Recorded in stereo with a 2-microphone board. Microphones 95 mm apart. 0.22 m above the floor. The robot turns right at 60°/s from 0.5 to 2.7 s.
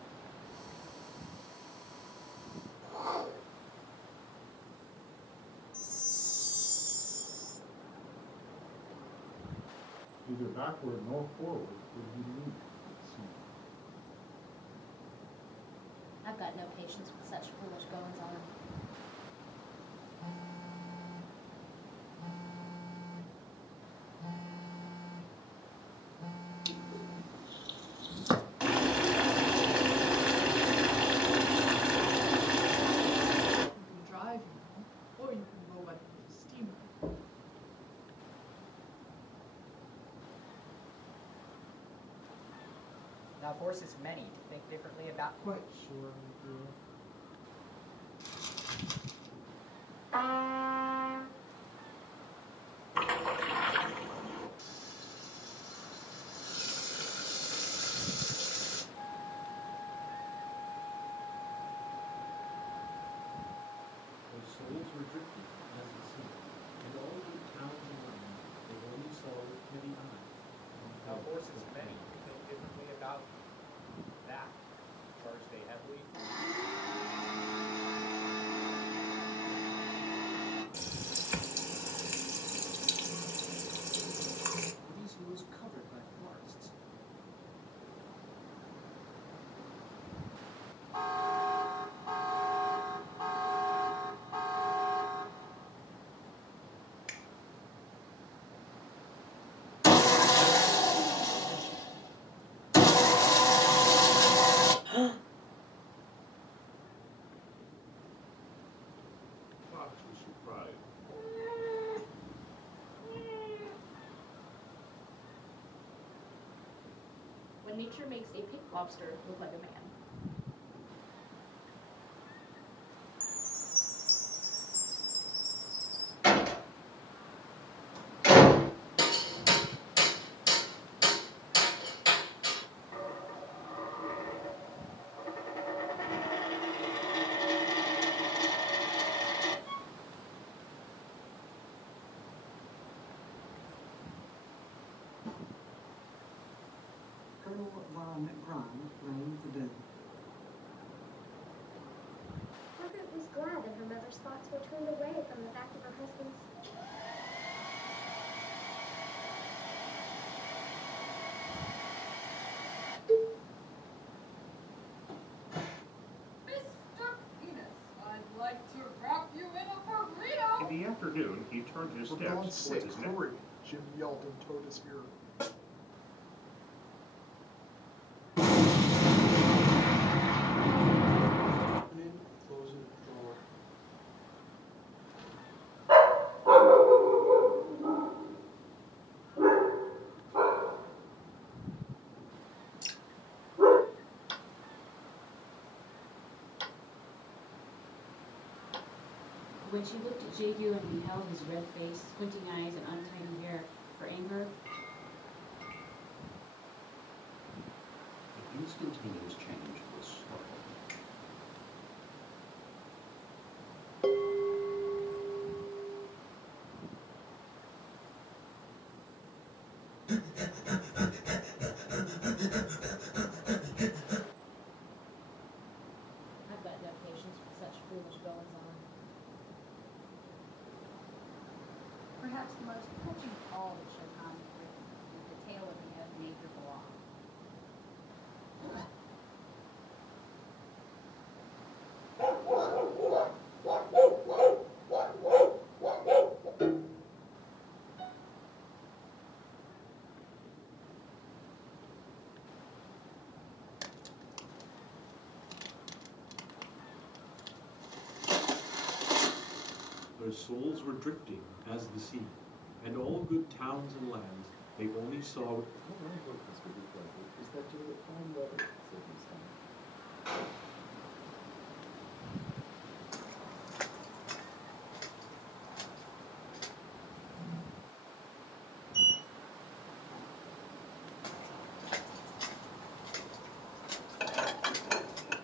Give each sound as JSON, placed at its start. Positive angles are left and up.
{"t": 2.8, "sound": "a whoosh", "side_deg": -35, "distance_m": 0.7}
{"t": 5.7, "sound": "a chime", "side_deg": -20, "distance_m": 1.1}
{"t": 10.3, "sound": "a man speaking", "side_deg": 25, "distance_m": 3.0}
{"t": 16.2, "sound": "a woman speaking", "side_deg": 25, "distance_m": 1.1}
{"t": 20.2, "sound": "a phone buzzing", "side_deg": 45, "distance_m": 1.9}
{"t": 26.6, "sound": "crushing", "side_deg": -45, "distance_m": 0.8}
{"t": 28.6, "sound": "boiling", "side_deg": -10, "distance_m": 0.8}
{"t": 33.8, "sound": "a woman speaking", "side_deg": 5, "distance_m": 2.5}
{"t": 37.0, "sound": "a thud", "side_deg": 20, "distance_m": 2.5}
{"t": 43.4, "sound": "a man speaking", "side_deg": 30, "distance_m": 1.1}
{"t": 45.4, "sound": "a woman speaking", "side_deg": 35, "distance_m": 2.0}
{"t": 48.2, "sound": "crumpling", "side_deg": 40, "distance_m": 1.0}
{"t": 50.1, "sound": "a trumpet", "side_deg": 35, "distance_m": 3.5}
{"t": 53.0, "sound": "a splash", "side_deg": 0, "distance_m": 1.7}
{"t": 54.6, "sound": "frying", "side_deg": 35, "distance_m": 1.8}
{"t": 58.9, "sound": "a flute", "side_deg": 45, "distance_m": 3.0}
{"t": 64.3, "sound": "a man speaking", "side_deg": 20, "distance_m": 3.0}
{"t": 71.0, "sound": "a man speaking", "side_deg": 20, "distance_m": 1.0}
{"t": 76.1, "sound": "a blender", "side_deg": 30, "distance_m": 1.4}
{"t": 80.7, "sound": "a running tap", "side_deg": -25, "distance_m": 0.7}
{"t": 84.8, "sound": "a man speaking", "side_deg": 15, "distance_m": 3.0}
{"t": 90.9, "sound": "a buzzer", "side_deg": -35, "distance_m": 1.7}
{"t": 97.1, "sound": "a finger snap", "side_deg": -10, "distance_m": 0.9}
{"t": 99.8, "sound": "sawing", "side_deg": 35, "distance_m": 0.6}
{"t": 104.8, "sound": "a gasp", "side_deg": -70, "distance_m": 1.0}
{"t": 109.6, "sound": "a man speaking", "side_deg": 25, "distance_m": 1.7}
{"t": 110.9, "sound": "a cat meowing", "side_deg": 35, "distance_m": 3.0}
{"t": 117.6, "sound": "a woman speaking", "side_deg": -30, "distance_m": 1.6}
{"t": 123.2, "sound": "a chime", "side_deg": 15, "distance_m": 1.9}
{"t": 126.2, "sound": "a door slam", "side_deg": 30, "distance_m": 3.0}
{"t": 129.0, "sound": "hammering", "side_deg": 50, "distance_m": 1.1}
{"t": 132.9, "sound": "a dropped coin", "side_deg": 45, "distance_m": 0.7}
{"t": 139.7, "sound": "a violin", "side_deg": 15, "distance_m": 0.8}
{"t": 145.2, "sound": "a snare drum", "side_deg": 30, "distance_m": 3.5}
{"t": 147.4, "sound": "a man speaking", "side_deg": -20, "distance_m": 1.1}
{"t": 152.8, "sound": "a woman speaking", "side_deg": 15, "distance_m": 2.0}
{"t": 156.6, "sound": "a hair dryer", "side_deg": 20, "distance_m": 0.6}
{"t": 163.1, "sound": "a cowbell", "side_deg": 0, "distance_m": 1.8}
{"t": 165.1, "sound": "a cupboard door", "side_deg": 35, "distance_m": 3.0}
{"t": 166.5, "sound": "a shout", "side_deg": 0, "distance_m": 1.3}
{"t": 170.6, "sound": "a man speaking", "side_deg": 0, "distance_m": 2.0}
{"t": 172.1, "sound": "a woman speaking", "side_deg": 10, "distance_m": 1.0}
{"t": 175.4, "sound": "a snare drum", "side_deg": 25, "distance_m": 1.0}
{"t": 178.4, "sound": "an explosion", "side_deg": 40, "distance_m": 0.9}
{"t": 181.9, "sound": "a drawer", "side_deg": -10, "distance_m": 1.2}
{"t": 185.9, "sound": "a dog barking", "side_deg": -60, "distance_m": 0.5}
{"t": 192.8, "sound": "dripping", "side_deg": -50, "distance_m": 1.7}
{"t": 194.3, "sound": "tapping", "side_deg": 50, "distance_m": 2.0}
{"t": 199.7, "sound": "a woman speaking", "side_deg": 30, "distance_m": 2.5}
{"t": 204.7, "sound": "a clink", "side_deg": 25, "distance_m": 2.0}
{"t": 208.3, "sound": "a man speaking", "side_deg": 5, "distance_m": 2.5}
{"t": 210.9, "sound": "a finger snap", "side_deg": 15, "distance_m": 2.0}
{"t": 214.0, "sound": "a bell", "side_deg": 10, "distance_m": 0.5}
{"t": 220.1, "sound": "breathing", "side_deg": 20, "distance_m": 3.0}
{"t": 226.5, "sound": "a woman speaking", "side_deg": 40, "distance_m": 2.5}
{"t": 232.2, "sound": "a woman speaking", "side_deg": 20, "distance_m": 1.4}
{"t": 238.6, "sound": "a zipper", "side_deg": -60, "distance_m": 0.8}
{"t": 242.2, "sound": "a dog barking", "side_deg": 50, "distance_m": 2.0}
{"t": 246.6, "sound": "a piano", "side_deg": 35, "distance_m": 3.0}
{"t": 248.0, "sound": "a piano", "side_deg": 20, "distance_m": 2.5}
{"t": 253.8, "sound": "a crack", "side_deg": -45, "distance_m": 0.7}
{"t": 260.2, "sound": "a man speaking", "side_deg": 10, "distance_m": 2.0}
{"t": 265.7, "sound": "a man speaking", "side_deg": 25, "distance_m": 2.5}
{"t": 268.6, "sound": "tapping", "side_deg": 35, "distance_m": 1.8}
{"t": 270.2, "sound": "a gunshot", "side_deg": 5, "distance_m": 2.0}
{"t": 273.1, "sound": "footsteps", "side_deg": -35, "distance_m": 0.5}
{"t": 277.1, "sound": "a drawer", "side_deg": -35, "distance_m": 1.1}
{"t": 278.9, "sound": "a sliding door", "side_deg": 45, "distance_m": 3.0}
{"t": 281.2, "sound": "footsteps", "side_deg": 55, "distance_m": 1.1}
{"t": 284.2, "sound": "dishes clattering", "side_deg": 5, "distance_m": 0.8}